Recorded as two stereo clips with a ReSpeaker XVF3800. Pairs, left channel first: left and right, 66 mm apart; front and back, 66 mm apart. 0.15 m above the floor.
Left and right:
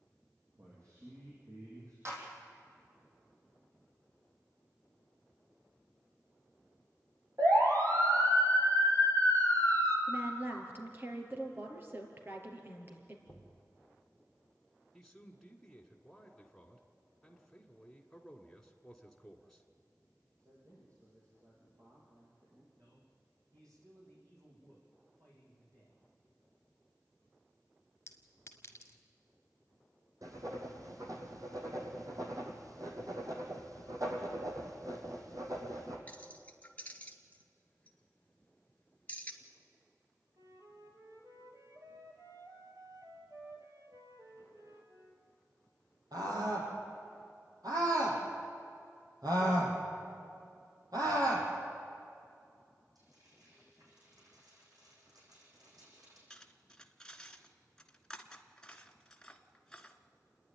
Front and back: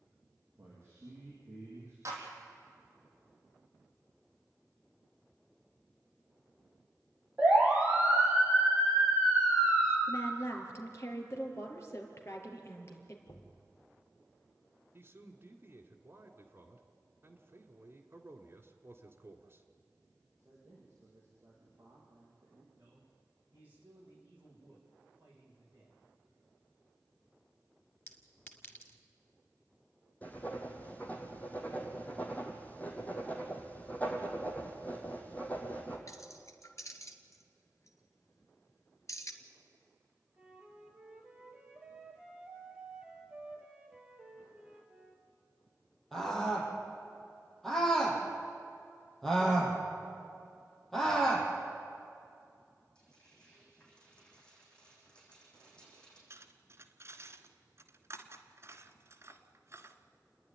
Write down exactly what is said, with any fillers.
Like C H. The man laughed and carried little water-soaked Raggedy Andy in. He soon deviated widely from it, and fatally erroneous was his course. So Dennis was this about the farm after all? No, he is still in the evil wood, fighting the dead. Ah! Ah! Ah! Ah!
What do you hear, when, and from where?
0.6 s a man speaking: 125° right, 6.5 m
2.0 s a clap: 135° right, 4.5 m
7.4 s a siren: 110° right, 6.5 m; by 10.0 s 100° right, 4 m
10.1 s a woman speaking: 40° right, 3.5 m
13.3 s knocking: 15° right, 4 m
14.9 s a man speaking: 175° left, 1.9 m
20.4 s a man speaking: 125° right, 5.5 m
22.8 s a man speaking: 115° right, 7.5 m
28.1 s a clink: 50° left, 1.9 m
30.2 s writing: 65° right, 3 m
36.1 s keys jangling: 25° left, 1.6 m
40.4 s a flute: 105° right, 2.5 m
46.1 s a scream: 85° right, 6.5 m
53.0 s frying: 75° right, 9.5 m
56.3 s cutlery clinking: 165° left, 1.2 m